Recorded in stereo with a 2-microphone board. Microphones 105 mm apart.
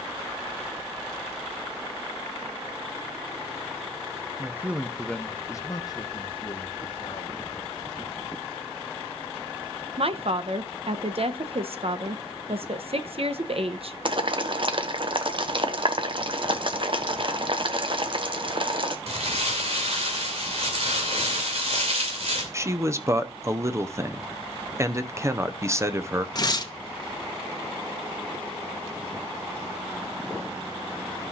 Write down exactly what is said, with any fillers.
Yeah, healing for them is much like being healed for child. My father, at the death of his father, was but six years of age. She was but a little thing, and it cannot be said of her,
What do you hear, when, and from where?
4.4 s a man speaking: 25° right (ahead or behind), 0.7 m; by 7.4 s 60° left (ahead or behind), 1.8 m
10.0 s a woman speaking: 60° right (ahead or behind), 0.7 m
14.1 s boiling: 50° right (ahead or behind), 0.8 m
19.1 s crumpling: 70° right (ahead or behind), 2.5 m
22.5 s a man speaking: 25° right (ahead or behind), 0.6 m
26.4 s tearing paper: 35° left (ahead or behind), 0.7 m